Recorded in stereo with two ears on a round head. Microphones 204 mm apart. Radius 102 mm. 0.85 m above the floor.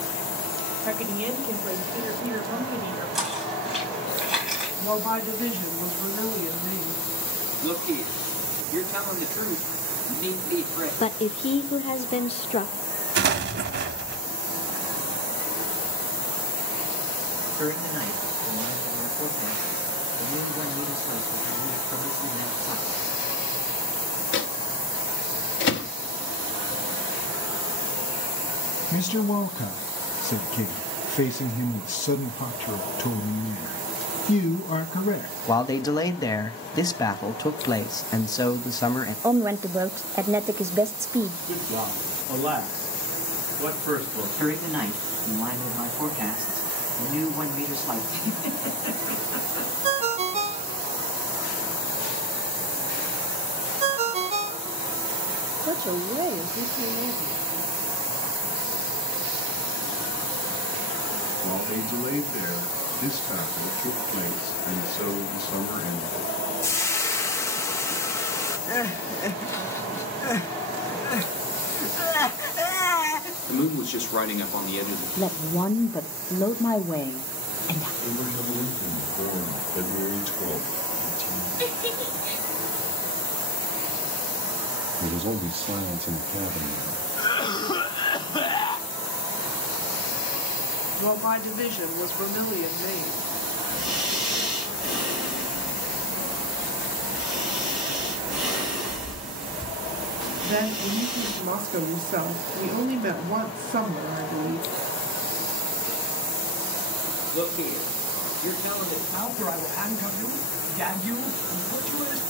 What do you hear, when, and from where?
0.8 s a woman speaking: 5° right (ahead or behind), 2.0 m; by 3.0 s 15° right (ahead or behind), 5 m
3.1 s knocking: centre (ahead or behind), 5.5 m
4.8 s a woman speaking: 20° left (ahead or behind), 7.5 m
7.6 s a man speaking: 5° left (ahead or behind), 9 m
11.0 s a woman speaking: 25° left (ahead or behind), 0.5 m
13.2 s an explosion: 45° right (ahead or behind), 0.7 m
17.6 s a man speaking: 15° left (ahead or behind), 8 m
24.3 s a microwave: 55° left (ahead or behind), 1.2 m
28.9 s a man speaking: 30° left (ahead or behind), 1.0 m
35.5 s a man speaking: 15° left (ahead or behind), 0.7 m
39.2 s a woman speaking: 10° right (ahead or behind), 0.6 m
41.5 s a man speaking: 5° right (ahead or behind), 5.5 m
44.4 s a man speaking: 5° right (ahead or behind), 8.5 m
48.1 s a giggle: 20° left (ahead or behind), 6.5 m
49.8 s a ringtone: 30° right (ahead or behind), 0.6 m
55.6 s a woman speaking: 20° right (ahead or behind), 0.8 m
61.4 s a man speaking: 20° left (ahead or behind), 8.5 m
66.6 s frying: 15° left (ahead or behind), 1.0 m
68.7 s crying: 15° left (ahead or behind), 0.6 m
73.5 s a man speaking: 55° left (ahead or behind), 1.8 m
75.2 s a woman speaking: 15° left (ahead or behind), 0.9 m
78.0 s a man speaking: 30° left (ahead or behind), 3 m
81.6 s a giggle: 10° left (ahead or behind), 7.5 m
85.0 s a man speaking: 25° right (ahead or behind), 1.4 m
87.2 s a cough: 20° left (ahead or behind), 0.5 m
91.0 s a woman speaking: 70° left (ahead or behind), 1.4 m
93.7 s breathing: 5° right (ahead or behind), 7.5 m
100.4 s a woman speaking: 40° right (ahead or behind), 1.5 m
107.3 s a man speaking: 35° left (ahead or behind), 2.5 m
109.1 s a woman speaking: centre (ahead or behind), 5.5 m